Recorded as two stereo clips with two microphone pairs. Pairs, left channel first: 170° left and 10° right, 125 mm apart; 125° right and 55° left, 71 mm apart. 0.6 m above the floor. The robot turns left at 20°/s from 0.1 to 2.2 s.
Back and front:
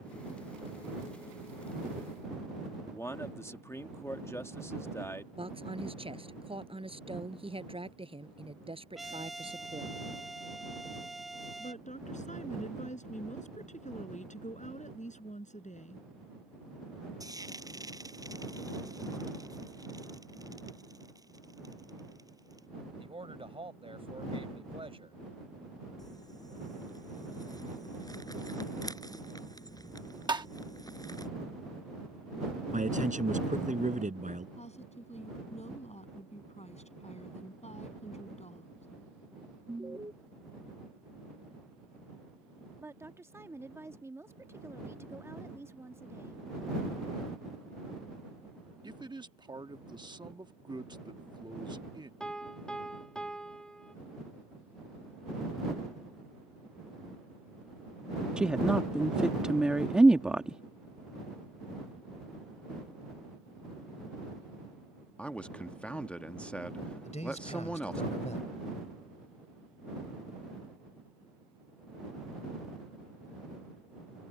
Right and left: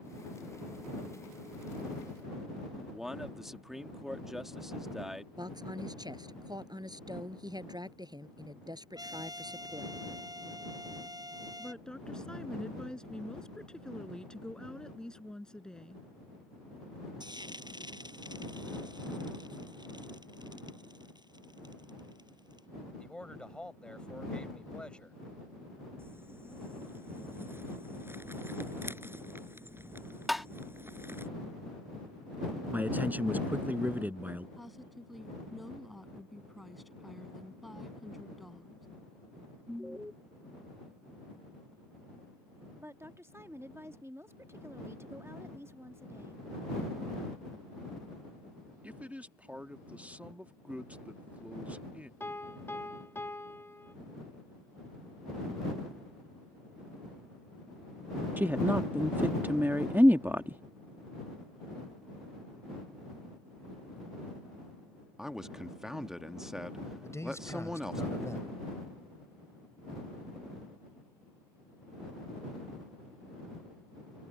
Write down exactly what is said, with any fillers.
One of the Supreme Court justices died. Box on his chest, caught on a stone he had dragged to him in a desperate try for support. But Doctor Simon advised me most particularly to go out at least once a day. The order to halt, therefore, gave me pleasure. My attention was quickly riveted by a... Positively, no lot would be priced higher than five hundred dollars. But Doctor Simon advised me most particularly to go out at least once a day. If it is part of the sum of goods that flows in. She had not been fit to marry anybody. I was confounded and said, let someone else go.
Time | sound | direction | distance
2.9 | a man speaking | 135° left | ?
5.4 | a woman speaking | 35° left | ?
8.9 | a trumpet | 80° left | ?
11.6 | a woman speaking | 155° left | ?
17.2 | frying | 50° left | ?
23.0 | a man speaking | 50° right | ?
26.0 | crumpling | 110° left | ?
30.3 | tapping | 30° right | ?
32.7 | a man speaking | 10° right | ?
34.6 | a woman speaking | 145° left | ?
39.7 | an alarm | 5° left | ?
42.8 | a woman speaking | 50° left | ?
48.8 | a man speaking | straight ahead | ?
52.2 | a piano | 110° right | ?
58.4 | a woman speaking | 70° left | ?
65.2 | a man speaking | 120° left | ?
67.0 | a man speaking | 170° right | ?